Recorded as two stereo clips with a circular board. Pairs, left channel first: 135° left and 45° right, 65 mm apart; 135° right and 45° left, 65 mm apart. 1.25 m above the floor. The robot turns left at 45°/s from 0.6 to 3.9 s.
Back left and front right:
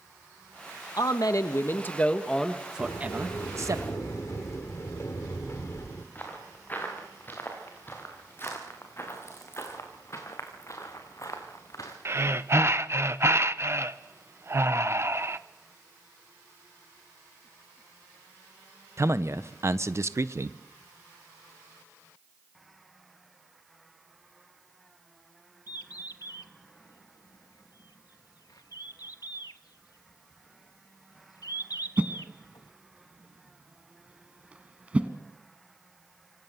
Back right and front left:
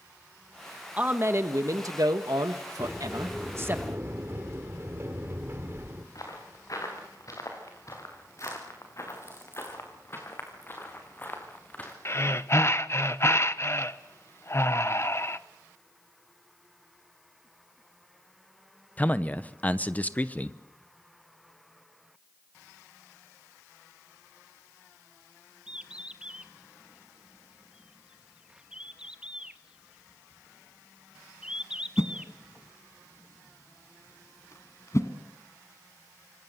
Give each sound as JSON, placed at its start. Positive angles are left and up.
{"t": 1.0, "sound": "a man speaking", "azimuth_deg": 115, "distance_m": 1.2}
{"t": 2.8, "sound": "a sliding door", "azimuth_deg": 145, "distance_m": 2.0}
{"t": 6.2, "sound": "footsteps", "azimuth_deg": -165, "distance_m": 7.5}
{"t": 12.1, "sound": "breathing", "azimuth_deg": -90, "distance_m": 0.8}
{"t": 19.0, "sound": "a man speaking", "azimuth_deg": -70, "distance_m": 1.0}
{"t": 25.7, "sound": "a bird", "azimuth_deg": 125, "distance_m": 1.3}
{"t": 32.0, "sound": "a whoosh", "azimuth_deg": -110, "distance_m": 1.8}